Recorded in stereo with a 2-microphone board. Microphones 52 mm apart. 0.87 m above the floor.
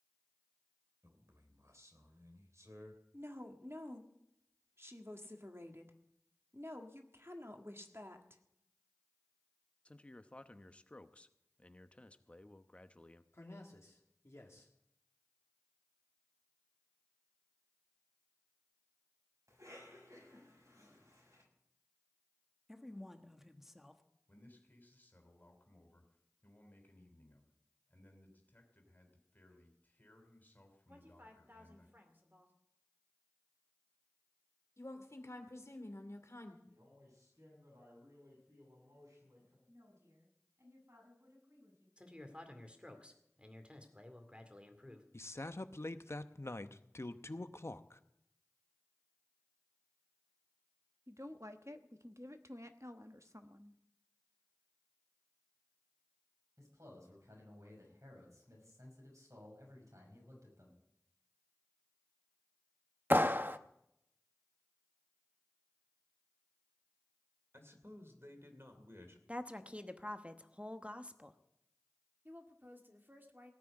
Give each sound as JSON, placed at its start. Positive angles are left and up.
{"t": 1.0, "sound": "a man speaking", "side_deg": -65, "distance_m": 3.0}
{"t": 3.1, "sound": "a woman speaking", "side_deg": -50, "distance_m": 1.7}
{"t": 9.8, "sound": "a man speaking", "side_deg": 25, "distance_m": 0.8}
{"t": 13.3, "sound": "a man speaking", "side_deg": 60, "distance_m": 2.5}
{"t": 19.5, "sound": "a cough", "side_deg": -80, "distance_m": 7.5}
{"t": 22.7, "sound": "a man speaking", "side_deg": -5, "distance_m": 1.4}
{"t": 24.3, "sound": "a man speaking", "side_deg": 30, "distance_m": 3.5}
{"t": 30.9, "sound": "a woman speaking", "side_deg": -40, "distance_m": 2.5}
{"t": 34.8, "sound": "a woman speaking", "side_deg": 60, "distance_m": 2.5}
{"t": 36.7, "sound": "a man speaking", "side_deg": -85, "distance_m": 6.0}
{"t": 39.7, "sound": "a woman speaking", "side_deg": -60, "distance_m": 7.0}
{"t": 42.0, "sound": "a man speaking", "side_deg": -20, "distance_m": 2.0}
{"t": 45.1, "sound": "a man speaking", "side_deg": 55, "distance_m": 0.8}
{"t": 51.1, "sound": "a woman speaking", "side_deg": -65, "distance_m": 1.1}
{"t": 56.6, "sound": "a man speaking", "side_deg": -75, "distance_m": 6.5}
{"t": 63.1, "sound": "a clap", "side_deg": -35, "distance_m": 0.7}
{"t": 67.5, "sound": "a man speaking", "side_deg": -50, "distance_m": 2.5}
{"t": 69.3, "sound": "a woman speaking", "side_deg": -20, "distance_m": 1.0}
{"t": 72.2, "sound": "a woman speaking", "side_deg": -40, "distance_m": 1.8}